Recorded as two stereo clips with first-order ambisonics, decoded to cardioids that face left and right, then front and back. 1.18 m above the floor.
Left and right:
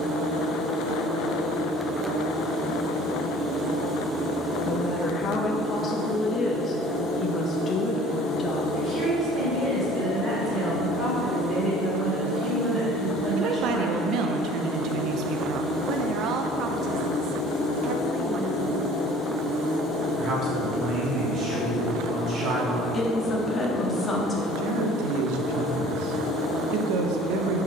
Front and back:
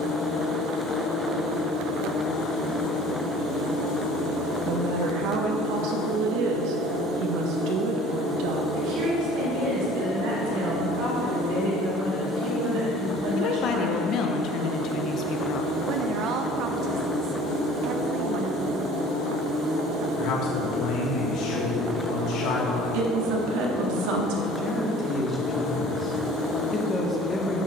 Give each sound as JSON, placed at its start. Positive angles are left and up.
{"t": 4.7, "sound": "a woman speaking", "azimuth_deg": 155, "distance_m": 1.1}
{"t": 8.7, "sound": "a woman speaking", "azimuth_deg": -175, "distance_m": 3.5}
{"t": 13.3, "sound": "a woman speaking", "azimuth_deg": -50, "distance_m": 0.6}
{"t": 15.8, "sound": "a woman speaking", "azimuth_deg": -140, "distance_m": 0.5}
{"t": 20.2, "sound": "a man speaking", "azimuth_deg": -35, "distance_m": 1.6}
{"t": 22.9, "sound": "a woman speaking", "azimuth_deg": 165, "distance_m": 1.7}
{"t": 24.6, "sound": "a man speaking", "azimuth_deg": -80, "distance_m": 1.2}